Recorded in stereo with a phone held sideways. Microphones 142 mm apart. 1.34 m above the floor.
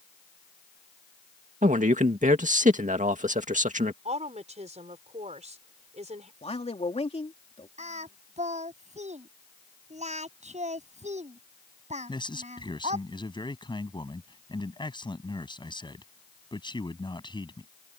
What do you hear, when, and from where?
1.6 s a man speaking: 60° right (ahead or behind)
4.0 s a woman speaking: 50° right (ahead or behind)
6.4 s a man speaking: 45° left (ahead or behind)
7.8 s singing: 55° right (ahead or behind)
12.1 s a man speaking: 35° left (ahead or behind)